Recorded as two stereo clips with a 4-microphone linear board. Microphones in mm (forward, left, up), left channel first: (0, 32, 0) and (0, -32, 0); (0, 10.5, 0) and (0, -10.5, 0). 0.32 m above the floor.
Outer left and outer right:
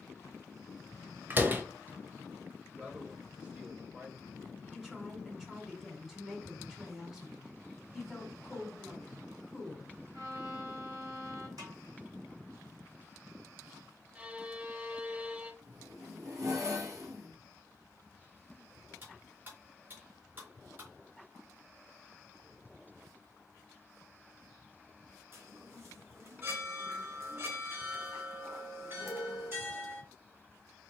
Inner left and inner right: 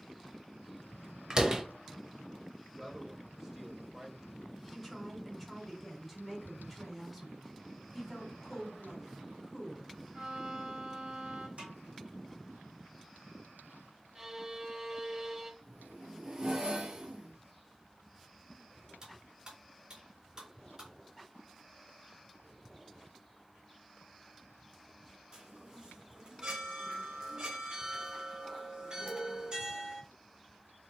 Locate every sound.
1.3 s a door slam: 30° right (ahead or behind), 0.8 m
2.7 s a man speaking: 15° right (ahead or behind), 1.0 m
4.7 s a woman speaking: 5° left (ahead or behind), 1.6 m
10.1 s a violin: 55° right (ahead or behind), 2.5 m
11.6 s a snare drum: 80° right, 3 m
14.2 s a violin: 20° right (ahead or behind), 0.8 m
15.6 s a zipper: 55° right (ahead or behind), 2 m
19.0 s cutlery clinking: 35° right (ahead or behind), 2.5 m
25.3 s a chime: 40° right (ahead or behind), 1.7 m
29.0 s a piano: 35° right (ahead or behind), 1.8 m